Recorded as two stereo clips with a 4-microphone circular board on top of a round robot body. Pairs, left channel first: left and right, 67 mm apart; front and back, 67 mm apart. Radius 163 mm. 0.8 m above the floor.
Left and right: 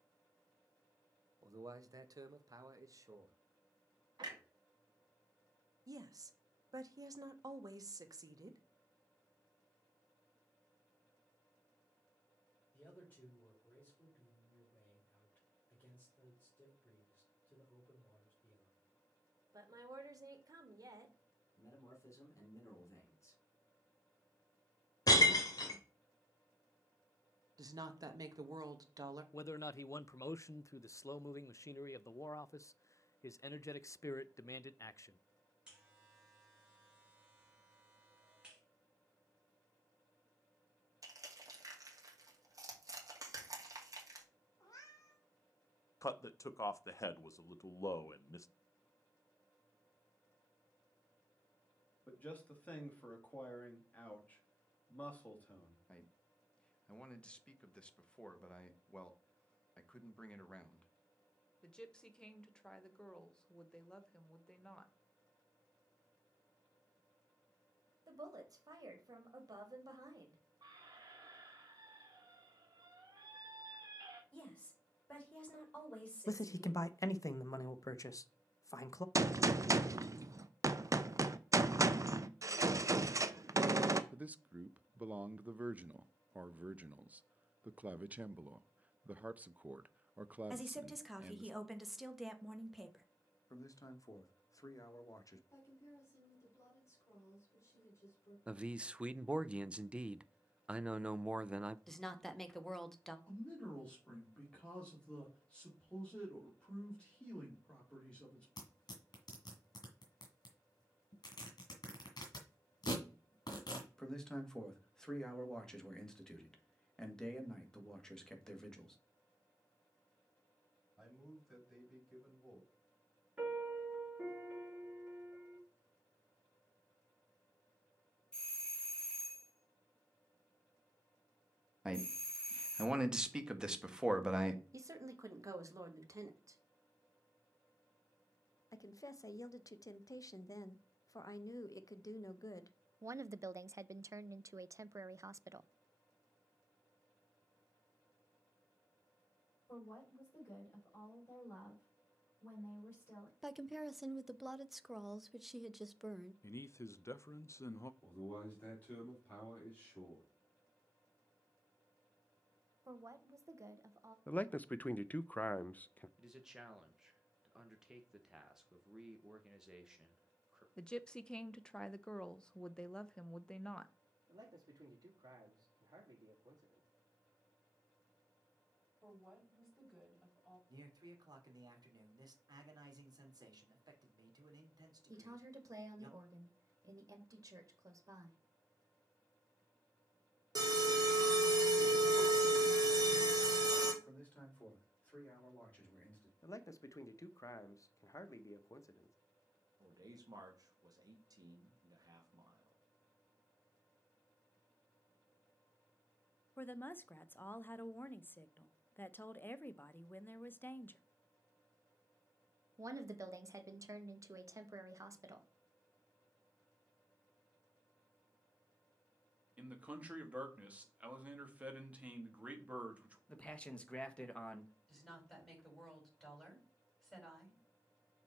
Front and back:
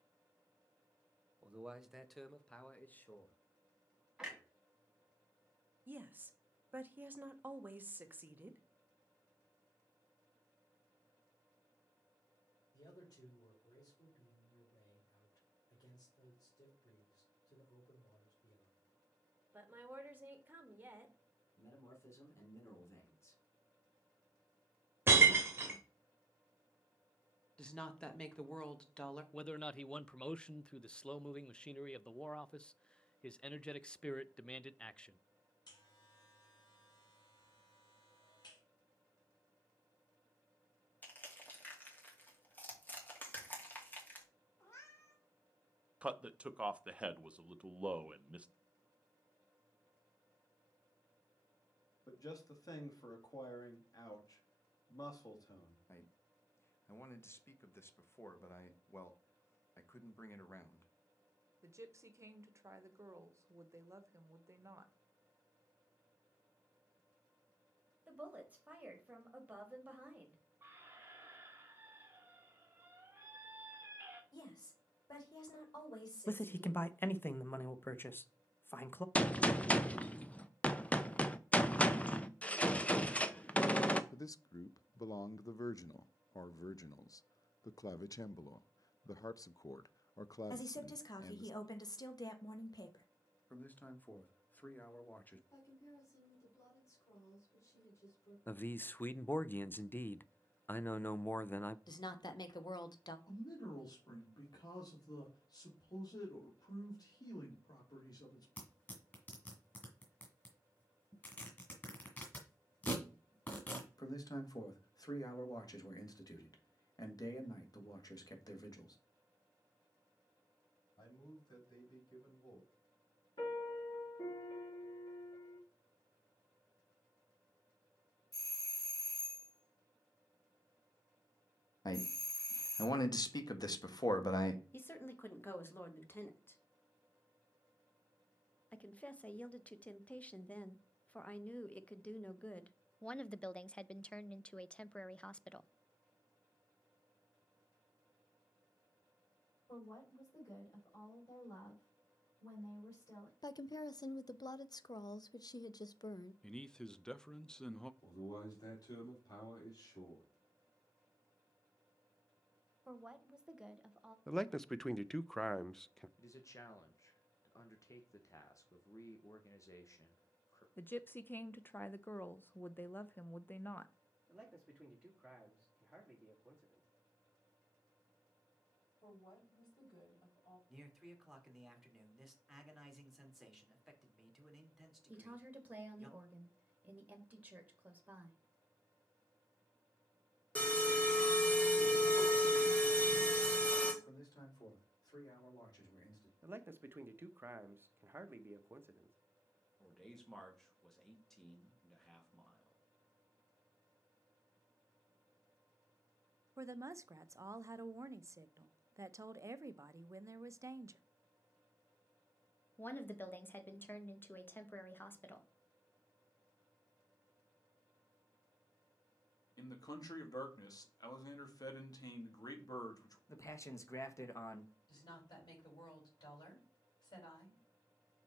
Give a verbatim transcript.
Otherwise their term of power is short. Yes, but he has not always succeeded. The other two were gracefully beating their way out against the stiff breeze to the open waters beyond. But my orders ain't come yet. Metamorphism and mineral veins. Does not that make the world duller? Whether or not he won promotion through the slow-moving machinery of the War Office, his energetic spirit demanded action. Cut that took off the head was a little low and missed. But just the thing for acquiring, ouch, muscle tone. I, I wanted to speak of this before, but I, well, I couldn't bring it around. The gypsy came to try the girls. Would they love him? Would they not? The bullets fired from above and behind. Yes. But he has not always... With it, he can buy anything the money will purchase. Fine clothes. This group belonged the virginal, or virginals, the clavicembalo, the harpsichord, or clavicembalo. As he sipped his coffee, he opened a still damp morning paper. From this time forth, three-hour watches. By comparison with the blotted scrolls which he had just broken. Of these Swedenborgians, indeed. I know no more than I... Does not that make the world dull? A mineral spring because of the supposed or proved healing properties of its... From this time forth, three-hour watches were instituted, and day and night the watchers kept their vigils. I move that they be given vote. I, I wanted to speak of this before, but I... He certainly couldn't go as Lord Lieutenant. I confess I yielded to temptation then, for I knew it could do no good. One of the buildings had been turned into a temporary hospital. For what was the good of all their love when they were still... By comparison with the blotted scrawls which she had just burned. Beneath his deference and hope. Otherwise their term of power is short. For what was the good of all... The likeness between the two crimes can... It is a challenge to undertake the task of reorganization. The gypsy came to try the girls. Would they love him? Would they not? The likeness between the two crimes can hardly be a coincidence. For what was the good of all... Near three o'clock in the afternoon, this agonizing sensation affected me to an intense degree. He taught her to play on the yep. organ in the empty church close by. From this time forth, three-hour watches were instituted. The likeness between the two crimes can hardly be a coincidence. Our day's march was eighteen and a half miles. For the muskrats all had a warning signal that told everybody when there was danger. One of the buildings had been turned into a temporary hospital. In the country of darkness, Alexander fed and tamed great birds which... The passions grafted on... Does not that make the world duller? Said I.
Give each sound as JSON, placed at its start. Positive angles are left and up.
{"t": 1.4, "sound": "a man speaking", "azimuth_deg": -115, "distance_m": 1.1}
{"t": 4.2, "sound": "a clunk", "azimuth_deg": -100, "distance_m": 1.5}
{"t": 5.9, "sound": "a woman speaking", "azimuth_deg": -120, "distance_m": 1.1}
{"t": 12.7, "sound": "a man speaking", "azimuth_deg": 20, "distance_m": 3.0}
{"t": 19.5, "sound": "a woman speaking", "azimuth_deg": -115, "distance_m": 1.8}
{"t": 21.6, "sound": "a man speaking", "azimuth_deg": 45, "distance_m": 3.5}
{"t": 25.1, "sound": "breaking glass", "azimuth_deg": 120, "distance_m": 0.7}
{"t": 27.6, "sound": "a woman speaking", "azimuth_deg": -75, "distance_m": 1.1}
{"t": 29.3, "sound": "a man speaking", "azimuth_deg": 70, "distance_m": 0.5}
{"t": 35.7, "sound": "a buzzer", "azimuth_deg": -10, "distance_m": 3.0}
{"t": 41.0, "sound": "crushing", "azimuth_deg": -65, "distance_m": 2.5}
{"t": 44.6, "sound": "a cat meowing", "azimuth_deg": 50, "distance_m": 1.8}
{"t": 46.0, "sound": "a man speaking", "azimuth_deg": 110, "distance_m": 0.6}
{"t": 52.1, "sound": "a man speaking", "azimuth_deg": 25, "distance_m": 2.0}
{"t": 55.9, "sound": "a man speaking", "azimuth_deg": 25, "distance_m": 1.2}
{"t": 61.6, "sound": "a woman speaking", "azimuth_deg": 165, "distance_m": 1.3}
{"t": 68.1, "sound": "a woman speaking", "azimuth_deg": -115, "distance_m": 1.9}
{"t": 70.6, "sound": "a squeak", "azimuth_deg": -120, "distance_m": 1.5}
{"t": 74.3, "sound": "a woman speaking", "azimuth_deg": 20, "distance_m": 4.0}
{"t": 76.3, "sound": "a man speaking", "azimuth_deg": 55, "distance_m": 0.7}
{"t": 79.2, "sound": "a gunshot", "azimuth_deg": -65, "distance_m": 0.7}
{"t": 84.1, "sound": "a man speaking", "azimuth_deg": -25, "distance_m": 0.5}
{"t": 90.5, "sound": "a woman speaking", "azimuth_deg": -5, "distance_m": 1.2}
{"t": 93.5, "sound": "a man speaking", "azimuth_deg": 65, "distance_m": 1.1}
{"t": 95.5, "sound": "a woman speaking", "azimuth_deg": 45, "distance_m": 3.5}
{"t": 98.5, "sound": "a man speaking", "azimuth_deg": -30, "distance_m": 0.6}
{"t": 101.9, "sound": "a woman speaking", "azimuth_deg": 5, "distance_m": 1.1}
{"t": 103.3, "sound": "a man speaking", "azimuth_deg": 15, "distance_m": 2.5}
{"t": 108.6, "sound": "tearing paper", "azimuth_deg": 65, "distance_m": 1.8}
{"t": 114.0, "sound": "a man speaking", "azimuth_deg": 10, "distance_m": 2.0}
{"t": 121.0, "sound": "a man speaking", "azimuth_deg": 5, "distance_m": 4.5}
{"t": 123.4, "sound": "a piano", "azimuth_deg": -15, "distance_m": 3.0}
{"t": 128.3, "sound": "a doorbell", "azimuth_deg": 15, "distance_m": 3.0}
{"t": 131.8, "sound": "a man speaking", "azimuth_deg": -10, "distance_m": 1.2}
{"t": 134.7, "sound": "a woman speaking", "azimuth_deg": -55, "distance_m": 1.4}
{"t": 138.7, "sound": "a woman speaking", "azimuth_deg": 65, "distance_m": 0.8}
{"t": 143.0, "sound": "a woman speaking", "azimuth_deg": -70, "distance_m": 0.5}
{"t": 149.7, "sound": "a woman speaking", "azimuth_deg": 35, "distance_m": 3.5}
{"t": 153.4, "sound": "a woman speaking", "azimuth_deg": -5, "distance_m": 0.6}
{"t": 156.4, "sound": "a man speaking", "azimuth_deg": 75, "distance_m": 0.5}
{"t": 158.0, "sound": "a man speaking", "azimuth_deg": 20, "distance_m": 3.0}
{"t": 162.8, "sound": "a woman speaking", "azimuth_deg": -105, "distance_m": 1.3}
{"t": 164.3, "sound": "a man speaking", "azimuth_deg": 75, "distance_m": 0.5}
{"t": 166.2, "sound": "a man speaking", "azimuth_deg": -10, "distance_m": 1.2}
{"t": 170.8, "sound": "a woman speaking", "azimuth_deg": 25, "distance_m": 0.6}
{"t": 174.3, "sound": "a man speaking", "azimuth_deg": -90, "distance_m": 1.9}
{"t": 179.0, "sound": "a woman speaking", "azimuth_deg": 5, "distance_m": 4.5}
{"t": 180.7, "sound": "a man speaking", "azimuth_deg": -95, "distance_m": 2.5}
{"t": 185.1, "sound": "a woman speaking", "azimuth_deg": -115, "distance_m": 2.0}
{"t": 190.6, "sound": "an alarm", "azimuth_deg": -70, "distance_m": 2.0}
{"t": 194.0, "sound": "a man speaking", "azimuth_deg": 20, "distance_m": 4.0}
{"t": 196.4, "sound": "a man speaking", "azimuth_deg": 125, "distance_m": 0.7}
{"t": 199.8, "sound": "a man speaking", "azimuth_deg": -85, "distance_m": 1.6}
{"t": 206.6, "sound": "a woman speaking", "azimuth_deg": 145, "distance_m": 0.7}
{"t": 212.8, "sound": "a woman speaking", "azimuth_deg": -55, "distance_m": 1.3}
{"t": 219.6, "sound": "a man speaking", "azimuth_deg": -20, "distance_m": 1.7}
{"t": 223.3, "sound": "a man speaking", "azimuth_deg": 20, "distance_m": 1.3}
{"t": 224.9, "sound": "a woman speaking", "azimuth_deg": 5, "distance_m": 4.5}